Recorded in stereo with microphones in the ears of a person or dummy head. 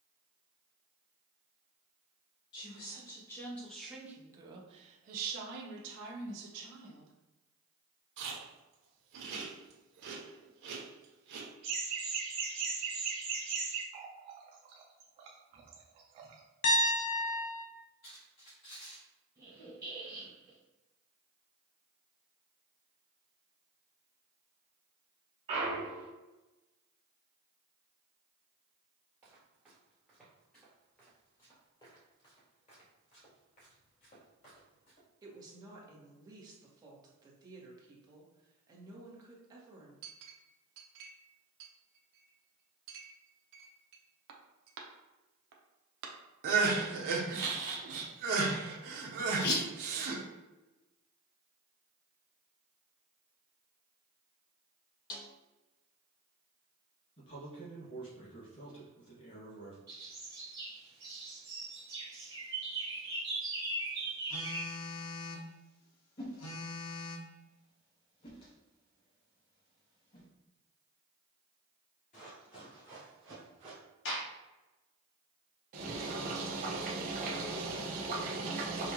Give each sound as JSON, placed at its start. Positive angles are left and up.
{"t": 2.5, "sound": "a woman speaking", "side_deg": 30, "distance_m": 1.3}
{"t": 8.2, "sound": "chewing", "side_deg": -70, "distance_m": 1.2}
{"t": 11.6, "sound": "laughter", "side_deg": -35, "distance_m": 0.8}
{"t": 13.9, "sound": "a running tap", "side_deg": -30, "distance_m": 0.5}
{"t": 16.6, "sound": "a piano", "side_deg": 50, "distance_m": 0.7}
{"t": 18.0, "sound": "cutlery clinking", "side_deg": 20, "distance_m": 0.6}
{"t": 19.4, "sound": "a squeak", "side_deg": -10, "distance_m": 1.2}
{"t": 25.5, "sound": "a clunk", "side_deg": -20, "distance_m": 1.1}
{"t": 29.2, "sound": "footsteps", "side_deg": -15, "distance_m": 1.9}
{"t": 35.2, "sound": "a woman speaking", "side_deg": -20, "distance_m": 1.2}
{"t": 40.0, "sound": "a clink", "side_deg": -65, "distance_m": 0.8}
{"t": 46.4, "sound": "crying", "side_deg": -50, "distance_m": 0.9}
{"t": 49.2, "sound": "a sneeze", "side_deg": 50, "distance_m": 0.9}
{"t": 55.1, "sound": "a snare drum", "side_deg": 25, "distance_m": 0.7}
{"t": 57.2, "sound": "a man speaking", "side_deg": 45, "distance_m": 1.8}
{"t": 59.9, "sound": "a bird", "side_deg": -15, "distance_m": 0.9}
{"t": 64.3, "sound": "a phone buzzing", "side_deg": 75, "distance_m": 0.7}
{"t": 66.2, "sound": "a whoosh", "side_deg": 30, "distance_m": 0.7}
{"t": 72.1, "sound": "running footsteps", "side_deg": 40, "distance_m": 1.7}
{"t": 74.0, "sound": "a gunshot", "side_deg": 60, "distance_m": 0.9}
{"t": 75.7, "sound": "boiling", "side_deg": -50, "distance_m": 1.0}